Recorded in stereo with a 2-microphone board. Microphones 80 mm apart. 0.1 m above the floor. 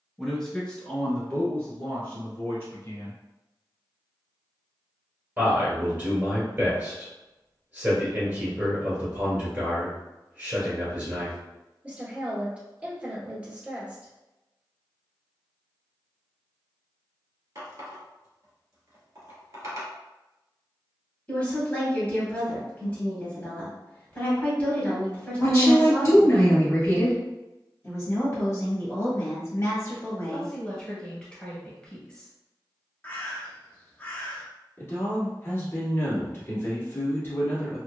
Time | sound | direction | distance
0.2 | a man speaking | 5° left (ahead or behind) | 1.2 m
5.4 | a man speaking | 20° right (ahead or behind) | 1.6 m
11.8 | a woman speaking | 15° right (ahead or behind) | 1.4 m
17.6 | a running tap | 45° right (ahead or behind) | 1.4 m
21.3 | a woman speaking | 20° left (ahead or behind) | 1.7 m
25.4 | a woman speaking | 35° left (ahead or behind) | 1.8 m
27.8 | a woman speaking | 35° left (ahead or behind) | 1.7 m
30.3 | a woman speaking | 15° left (ahead or behind) | 1.3 m
33.0 | a bird | 25° left (ahead or behind) | 0.8 m
34.8 | a man speaking | 35° left (ahead or behind) | 1.2 m